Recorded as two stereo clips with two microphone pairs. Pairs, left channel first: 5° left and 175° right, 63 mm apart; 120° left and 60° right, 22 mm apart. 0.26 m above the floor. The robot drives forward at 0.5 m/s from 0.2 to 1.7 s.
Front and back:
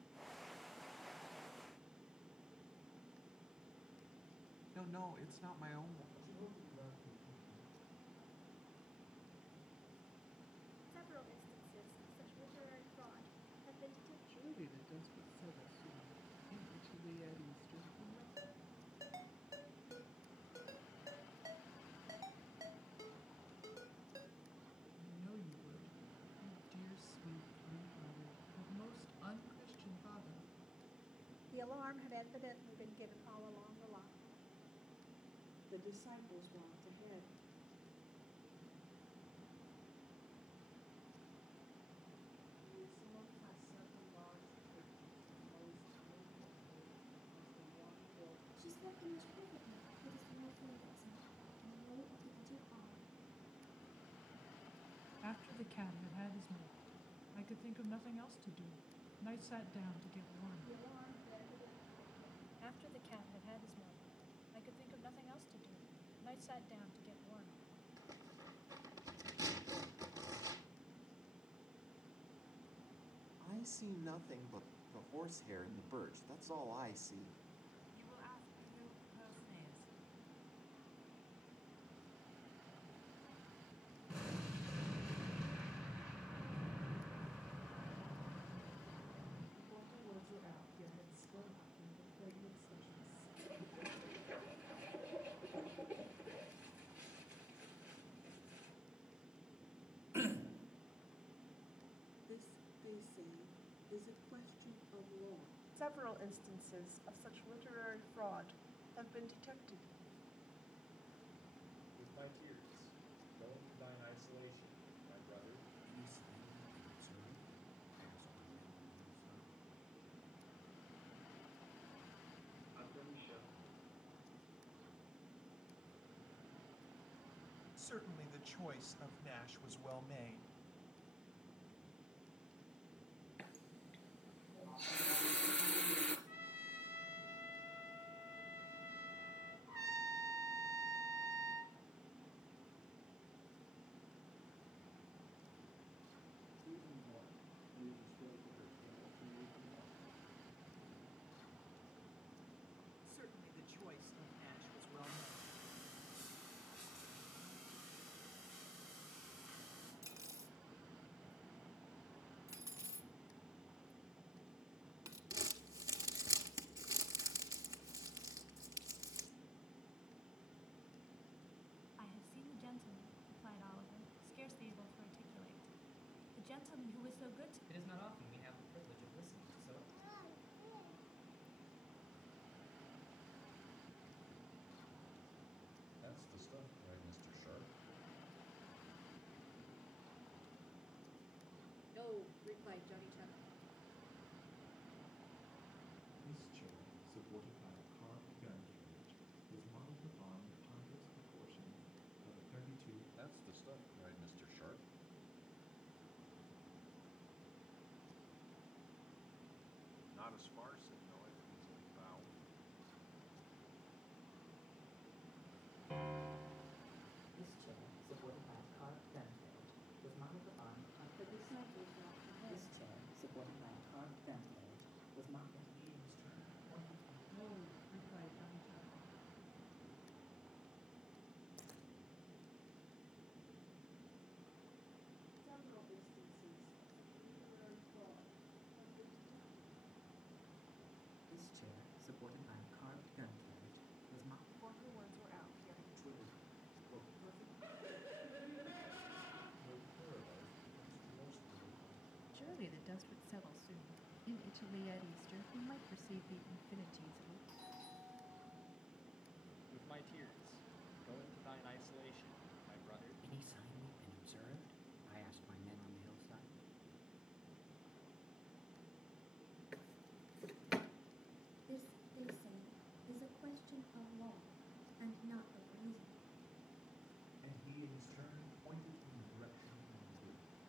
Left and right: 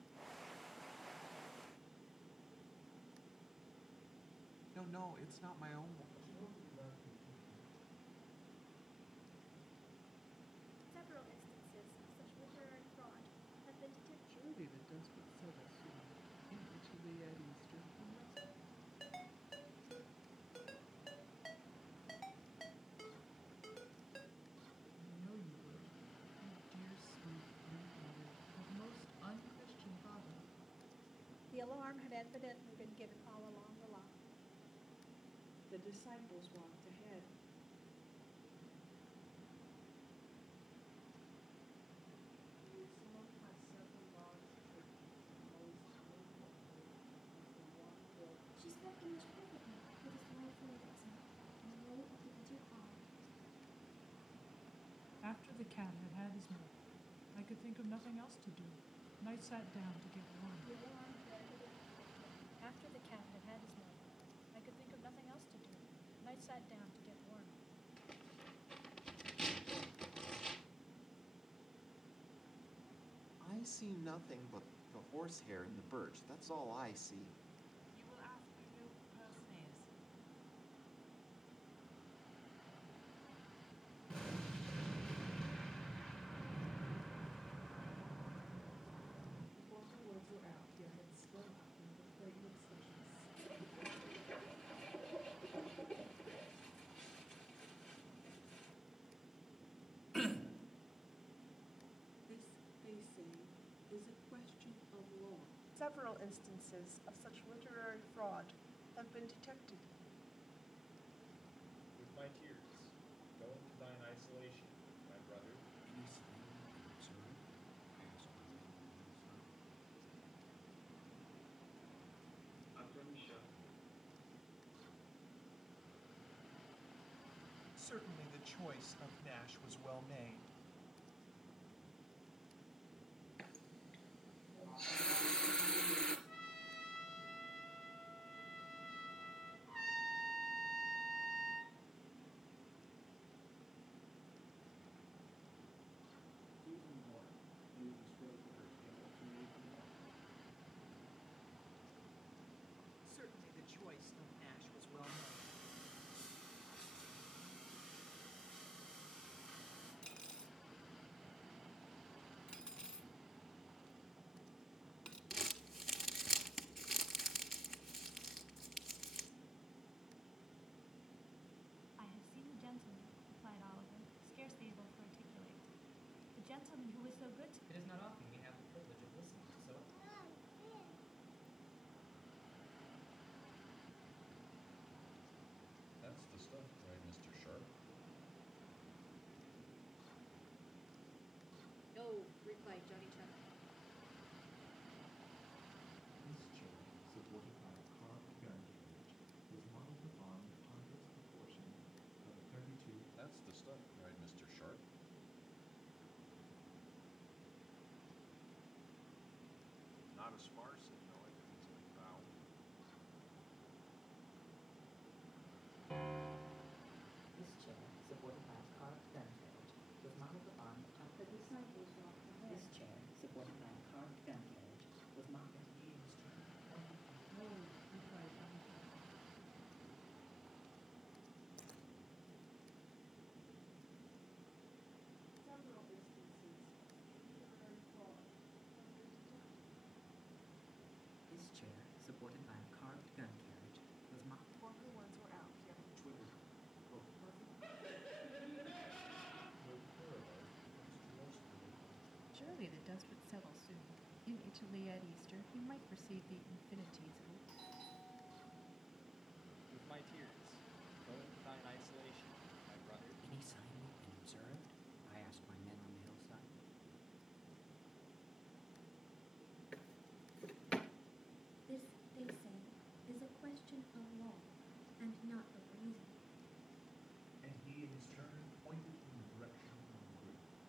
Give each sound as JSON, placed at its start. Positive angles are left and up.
{"t": 4.7, "sound": "a woman speaking", "azimuth_deg": 115, "distance_m": 1.9}
{"t": 6.2, "sound": "a man speaking", "azimuth_deg": 155, "distance_m": 9.0}
{"t": 10.9, "sound": "a woman speaking", "azimuth_deg": 115, "distance_m": 2.5}
{"t": 14.3, "sound": "a woman speaking", "azimuth_deg": 75, "distance_m": 3.5}
{"t": 18.4, "sound": "a ringtone", "azimuth_deg": -165, "distance_m": 1.9}
{"t": 25.0, "sound": "a woman speaking", "azimuth_deg": 90, "distance_m": 2.5}
{"t": 31.5, "sound": "a woman speaking", "azimuth_deg": -175, "distance_m": 1.4}
{"t": 35.7, "sound": "a woman speaking", "azimuth_deg": 160, "distance_m": 4.0}
{"t": 42.6, "sound": "a woman speaking", "azimuth_deg": 105, "distance_m": 9.5}
{"t": 48.6, "sound": "a woman speaking", "azimuth_deg": 170, "distance_m": 6.0}
{"t": 55.2, "sound": "a woman speaking", "azimuth_deg": 65, "distance_m": 1.6}
{"t": 60.6, "sound": "a woman speaking", "azimuth_deg": 140, "distance_m": 7.5}
{"t": 62.6, "sound": "a woman speaking", "azimuth_deg": 85, "distance_m": 1.2}
{"t": 68.0, "sound": "tearing paper", "azimuth_deg": 170, "distance_m": 1.5}
{"t": 73.4, "sound": "a man speaking", "azimuth_deg": 170, "distance_m": 1.4}
{"t": 77.9, "sound": "a woman speaking", "azimuth_deg": -130, "distance_m": 1.3}
{"t": 84.1, "sound": "an explosion", "azimuth_deg": 105, "distance_m": 3.5}
{"t": 89.6, "sound": "a woman speaking", "azimuth_deg": 110, "distance_m": 5.0}
{"t": 93.4, "sound": "dishes clattering", "azimuth_deg": 115, "distance_m": 3.0}
{"t": 100.1, "sound": "throat clearing", "azimuth_deg": 180, "distance_m": 1.4}
{"t": 102.3, "sound": "a woman speaking", "azimuth_deg": 160, "distance_m": 3.0}
{"t": 105.8, "sound": "a woman speaking", "azimuth_deg": 130, "distance_m": 1.2}
{"t": 112.0, "sound": "a man speaking", "azimuth_deg": 165, "distance_m": 4.5}
{"t": 115.9, "sound": "a man speaking", "azimuth_deg": 145, "distance_m": 2.5}
{"t": 122.8, "sound": "a man speaking", "azimuth_deg": 135, "distance_m": 3.5}
{"t": 127.8, "sound": "a man speaking", "azimuth_deg": 85, "distance_m": 1.4}
{"t": 133.4, "sound": "a running tap", "azimuth_deg": 75, "distance_m": 3.5}
{"t": 136.3, "sound": "a trumpet", "azimuth_deg": 125, "distance_m": 4.0}
{"t": 139.7, "sound": "a trumpet", "azimuth_deg": 150, "distance_m": 4.0}
{"t": 146.6, "sound": "a man speaking", "azimuth_deg": -175, "distance_m": 3.0}
{"t": 153.1, "sound": "a man speaking", "azimuth_deg": 120, "distance_m": 2.0}
{"t": 155.0, "sound": "breathing", "azimuth_deg": 85, "distance_m": 9.0}
{"t": 160.0, "sound": "cutlery clinking", "azimuth_deg": 155, "distance_m": 1.3}
{"t": 165.3, "sound": "crumpling", "azimuth_deg": -165, "distance_m": 1.2}
{"t": 172.0, "sound": "a woman speaking", "azimuth_deg": -80, "distance_m": 1.3}
{"t": 177.7, "sound": "a man speaking", "azimuth_deg": 100, "distance_m": 5.0}
{"t": 179.9, "sound": "a child speaking", "azimuth_deg": 145, "distance_m": 2.5}
{"t": 186.0, "sound": "a man speaking", "azimuth_deg": 165, "distance_m": 5.5}
{"t": 191.9, "sound": "a woman speaking", "azimuth_deg": 120, "distance_m": 4.0}
{"t": 196.2, "sound": "a man speaking", "azimuth_deg": 90, "distance_m": 6.5}
{"t": 203.2, "sound": "a man speaking", "azimuth_deg": 135, "distance_m": 1.1}
{"t": 210.1, "sound": "a man speaking", "azimuth_deg": 120, "distance_m": 1.9}
{"t": 215.9, "sound": "a piano", "azimuth_deg": 105, "distance_m": 4.0}
{"t": 217.4, "sound": "a man speaking", "azimuth_deg": 125, "distance_m": 9.0}
{"t": 221.2, "sound": "a woman speaking", "azimuth_deg": 150, "distance_m": 4.5}
{"t": 222.5, "sound": "a man speaking", "azimuth_deg": 150, "distance_m": 6.0}
{"t": 225.5, "sound": "a man speaking", "azimuth_deg": 115, "distance_m": 8.0}
{"t": 227.3, "sound": "a woman speaking", "azimuth_deg": 85, "distance_m": 3.0}
{"t": 231.6, "sound": "a finger snap", "azimuth_deg": 75, "distance_m": 7.5}
{"t": 235.4, "sound": "a woman speaking", "azimuth_deg": 155, "distance_m": 6.0}
{"t": 241.3, "sound": "a man speaking", "azimuth_deg": 180, "distance_m": 2.5}
{"t": 244.5, "sound": "a woman speaking", "azimuth_deg": -155, "distance_m": 1.1}
{"t": 245.9, "sound": "a man speaking", "azimuth_deg": 135, "distance_m": 7.0}
{"t": 247.6, "sound": "laughter", "azimuth_deg": 135, "distance_m": 3.0}
{"t": 249.6, "sound": "a man speaking", "azimuth_deg": 105, "distance_m": 8.0}
{"t": 252.3, "sound": "a woman speaking", "azimuth_deg": 10, "distance_m": 0.9}
{"t": 257.5, "sound": "a doorbell", "azimuth_deg": 110, "distance_m": 3.0}
{"t": 259.7, "sound": "a man speaking", "azimuth_deg": -35, "distance_m": 0.9}
{"t": 263.2, "sound": "a man speaking", "azimuth_deg": 145, "distance_m": 1.0}
{"t": 269.7, "sound": "a drawer", "azimuth_deg": 95, "distance_m": 1.5}
{"t": 271.7, "sound": "a woman speaking", "azimuth_deg": 175, "distance_m": 4.0}
{"t": 277.4, "sound": "a man speaking", "azimuth_deg": 170, "distance_m": 3.0}